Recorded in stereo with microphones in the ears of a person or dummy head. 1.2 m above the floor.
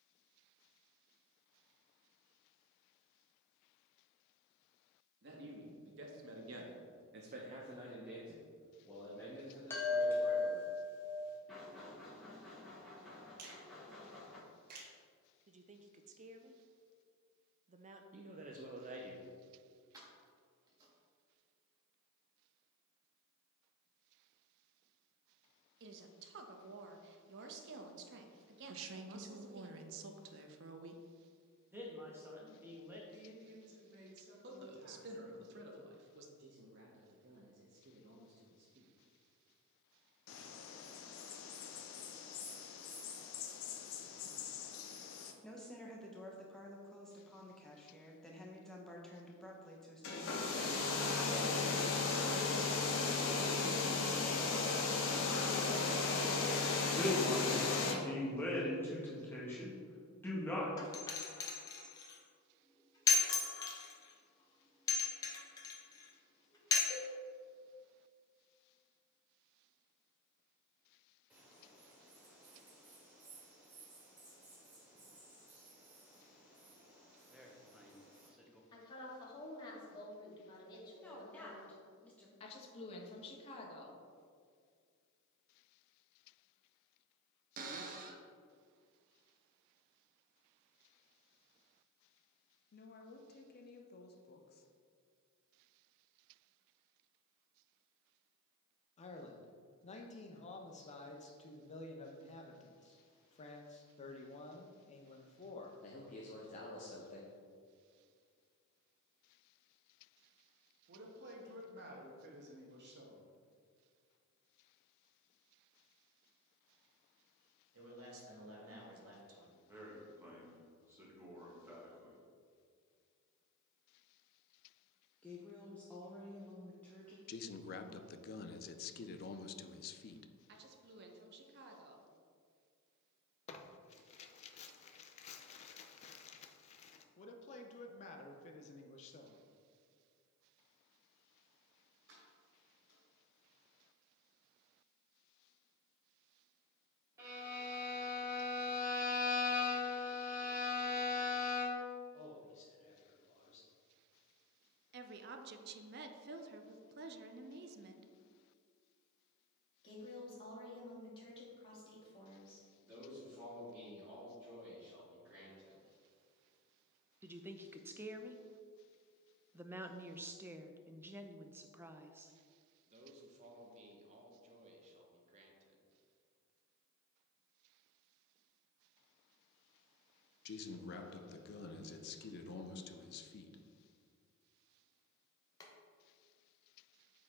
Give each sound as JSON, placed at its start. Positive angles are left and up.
{"t": 5.2, "sound": "a man speaking", "side_deg": -55, "distance_m": 1.8}
{"t": 9.7, "sound": "a chime", "side_deg": 10, "distance_m": 1.0}
{"t": 11.5, "sound": "knocking", "side_deg": 5, "distance_m": 2.5}
{"t": 13.4, "sound": "a finger snap", "side_deg": -55, "distance_m": 0.8}
{"t": 15.5, "sound": "a woman speaking", "side_deg": -35, "distance_m": 0.6}
{"t": 18.1, "sound": "a man speaking", "side_deg": -40, "distance_m": 0.6}
{"t": 19.9, "sound": "keys jangling", "side_deg": -20, "distance_m": 1.5}
{"t": 25.8, "sound": "a woman speaking", "side_deg": -65, "distance_m": 0.9}
{"t": 28.7, "sound": "a woman speaking", "side_deg": -70, "distance_m": 0.8}
{"t": 31.7, "sound": "a man speaking", "side_deg": -15, "distance_m": 1.1}
{"t": 33.1, "sound": "a woman speaking", "side_deg": -60, "distance_m": 2.0}
{"t": 34.4, "sound": "a man speaking", "side_deg": -60, "distance_m": 1.3}
{"t": 36.4, "sound": "a man speaking", "side_deg": -60, "distance_m": 1.0}
{"t": 40.3, "sound": "a bird", "side_deg": 70, "distance_m": 0.9}
{"t": 45.4, "sound": "a woman speaking", "side_deg": 0, "distance_m": 1.1}
{"t": 50.0, "sound": "a hair dryer", "side_deg": 65, "distance_m": 1.3}
{"t": 56.9, "sound": "a man speaking", "side_deg": 10, "distance_m": 1.8}
{"t": 60.8, "sound": "a doorbell", "side_deg": 20, "distance_m": 1.2}
{"t": 66.9, "sound": "a cowbell", "side_deg": 25, "distance_m": 1.2}
{"t": 71.3, "sound": "a bird", "side_deg": -5, "distance_m": 1.9}
{"t": 77.3, "sound": "a man speaking", "side_deg": -5, "distance_m": 0.9}
{"t": 78.7, "sound": "a woman speaking", "side_deg": 25, "distance_m": 2.0}
{"t": 80.9, "sound": "a woman speaking", "side_deg": 0, "distance_m": 1.4}
{"t": 82.4, "sound": "a woman speaking", "side_deg": 35, "distance_m": 1.3}
{"t": 87.6, "sound": "a cupboard door", "side_deg": -45, "distance_m": 0.7}
{"t": 92.7, "sound": "a woman speaking", "side_deg": 45, "distance_m": 0.8}
{"t": 99.0, "sound": "a man speaking", "side_deg": 30, "distance_m": 0.8}
{"t": 105.8, "sound": "a man speaking", "side_deg": 35, "distance_m": 0.8}
{"t": 110.9, "sound": "a man speaking", "side_deg": -65, "distance_m": 1.3}
{"t": 117.7, "sound": "a man speaking", "side_deg": -75, "distance_m": 1.9}
{"t": 119.7, "sound": "a man speaking", "side_deg": -15, "distance_m": 1.8}
{"t": 125.2, "sound": "a woman speaking", "side_deg": 5, "distance_m": 0.8}
{"t": 127.3, "sound": "a man speaking", "side_deg": 50, "distance_m": 0.5}
{"t": 130.5, "sound": "a woman speaking", "side_deg": -60, "distance_m": 1.0}
{"t": 133.5, "sound": "tearing paper", "side_deg": 40, "distance_m": 0.5}
{"t": 137.2, "sound": "a man speaking", "side_deg": 40, "distance_m": 0.6}
{"t": 142.1, "sound": "keys jangling", "side_deg": -65, "distance_m": 2.0}
{"t": 147.2, "sound": "a violin", "side_deg": -15, "distance_m": 2.5}
{"t": 152.1, "sound": "a man speaking", "side_deg": 45, "distance_m": 1.9}
{"t": 154.9, "sound": "a woman speaking", "side_deg": -55, "distance_m": 0.6}
{"t": 159.8, "sound": "a woman speaking", "side_deg": 35, "distance_m": 2.5}
{"t": 162.8, "sound": "a man speaking", "side_deg": -10, "distance_m": 2.5}
{"t": 167.2, "sound": "a woman speaking", "side_deg": -10, "distance_m": 0.5}
{"t": 172.9, "sound": "a man speaking", "side_deg": -35, "distance_m": 1.3}
{"t": 180.4, "sound": "a man speaking", "side_deg": 55, "distance_m": 0.8}
{"t": 185.6, "sound": "boiling", "side_deg": 20, "distance_m": 1.1}